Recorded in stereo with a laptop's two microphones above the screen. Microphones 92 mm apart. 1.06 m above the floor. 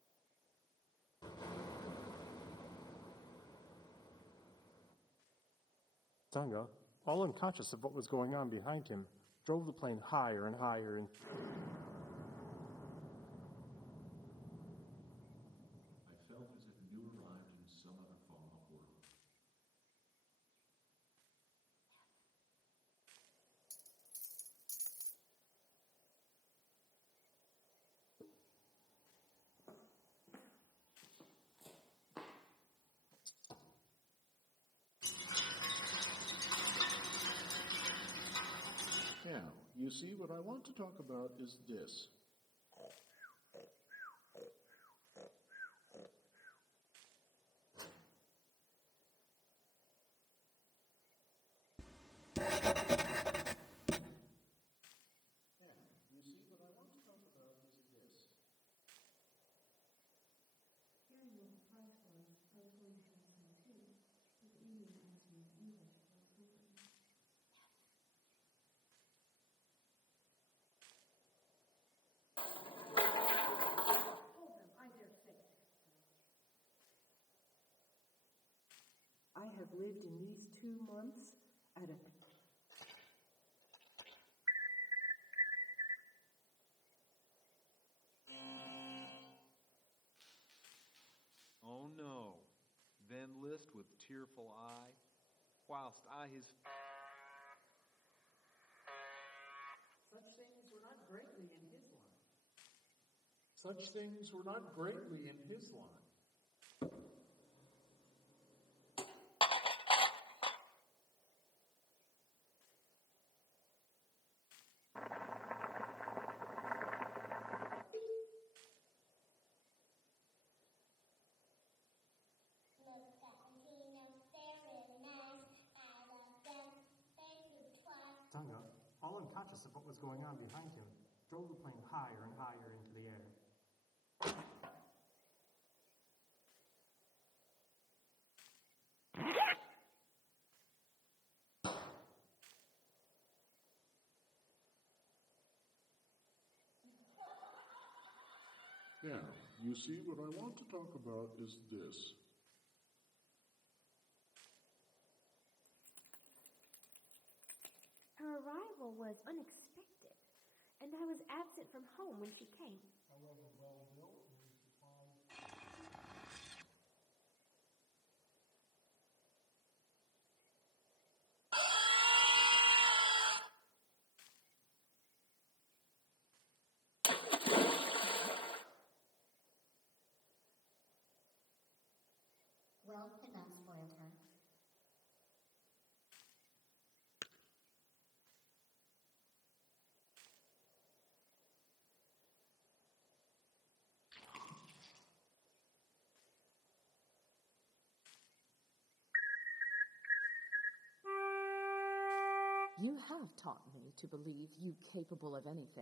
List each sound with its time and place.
1.2 s an explosion: 55° left (ahead or behind), 2.5 m
6.3 s a man speaking: 55° left (ahead or behind), 0.6 m
11.2 s an explosion: 30° left (ahead or behind), 8 m
16.1 s a man speaking: 85° right, 8 m
21.9 s whispering: 55° left (ahead or behind), 3 m
23.7 s a dropped coin: 40° right (ahead or behind), 1.1 m
28.2 s footsteps: 60° left (ahead or behind), 2 m; by 33.1 s 15° right (ahead or behind), 2.5 m
33.2 s a gunshot: 50° left (ahead or behind), 1.6 m
35.0 s a chime: 50° left (ahead or behind), 4 m
39.2 s a man speaking: 55° right (ahead or behind), 1.0 m
42.7 s snoring: 30° left (ahead or behind), 0.9 m
47.7 s a whoosh: 50° right (ahead or behind), 1.7 m
51.8 s writing: 10° left (ahead or behind), 0.7 m
55.6 s a man speaking: 75° left (ahead or behind), 5.5 m
61.1 s a woman speaking: 25° right (ahead or behind), 9.5 m
67.5 s whispering: 60° left (ahead or behind), 1.7 m
72.4 s a rattle: 70° left (ahead or behind), 1.6 m
74.3 s a woman speaking: 15° left (ahead or behind), 6.5 m
79.3 s a woman speaking: 65° left (ahead or behind), 2 m
82.2 s a dropped coin: 45° left (ahead or behind), 8 m
84.5 s an alarm: 40° right (ahead or behind), 0.8 m
88.3 s a buzzer: 30° left (ahead or behind), 10 m
90.2 s footsteps: centre (ahead or behind), 7.5 m
91.6 s a man speaking: 10° left (ahead or behind), 0.9 m
96.6 s a buzzer: 15° right (ahead or behind), 1.3 m
100.1 s a woman speaking: 35° left (ahead or behind), 3 m
103.6 s a woman speaking: 65° right (ahead or behind), 2.5 m
106.8 s a crack: 75° left (ahead or behind), 2.5 m
109.4 s dishes clattering: 70° left (ahead or behind), 0.7 m
115.0 s chopping: 5° left (ahead or behind), 1.0 m
117.9 s a cowbell: 25° left (ahead or behind), 5.5 m
122.8 s singing: 75° right (ahead or behind), 8 m
128.3 s a man speaking: 50° left (ahead or behind), 3 m
134.2 s crushing: 50° right (ahead or behind), 1.9 m
139.1 s a zipper: 15° right (ahead or behind), 0.6 m
141.6 s a gunshot: 60° left (ahead or behind), 2.5 m
146.8 s laughter: 80° right, 5.5 m
149.0 s a man speaking: 65° right (ahead or behind), 1.9 m
155.7 s keys jangling: 25° left (ahead or behind), 2.0 m
158.2 s a woman speaking: 20° left (ahead or behind), 0.8 m
163.1 s a man speaking: 70° left (ahead or behind), 5 m
165.3 s a whoosh: 10° right (ahead or behind), 2 m
171.5 s a scream: 65° right (ahead or behind), 0.6 m
177.0 s a splash: 65° left (ahead or behind), 1.4 m
182.8 s a woman speaking: 45° right (ahead or behind), 5 m
187.2 s tapping: 35° left (ahead or behind), 0.7 m
194.1 s chewing: 10° right (ahead or behind), 9.5 m
199.1 s an alarm: 20° right (ahead or behind), 1.3 m
201.0 s a flute: 25° right (ahead or behind), 1.6 m
202.8 s a woman speaking: 50° right (ahead or behind), 0.5 m